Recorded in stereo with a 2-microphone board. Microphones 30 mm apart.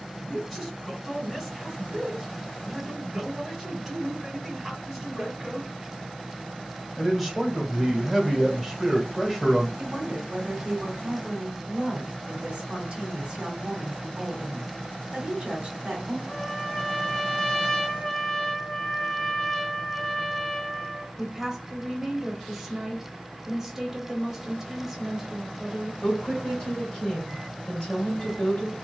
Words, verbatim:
They've just got our nest as bait, and I don't know what I shall do if anything happens to Redcoat. And in spite of the heavy atmospheric pressure on... He wondered whether he were probably one of this spontaneous young woman from Albany, but he judged that... We passed the remainder of this night in a state of the most intense mental inquiry. Go quickly to the king and tell him to go to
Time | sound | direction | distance
0.2 | a man speaking | 5° left (ahead or behind) | 2.0 m
7.0 | a man speaking | centre (ahead or behind) | 1.3 m
9.8 | a woman speaking | 35° right (ahead or behind) | 1.5 m
16.3 | a trumpet | 5° left (ahead or behind) | 1.4 m
21.2 | a woman speaking | 10° right (ahead or behind) | 1.0 m
26.0 | a woman speaking | 30° left (ahead or behind) | 2.5 m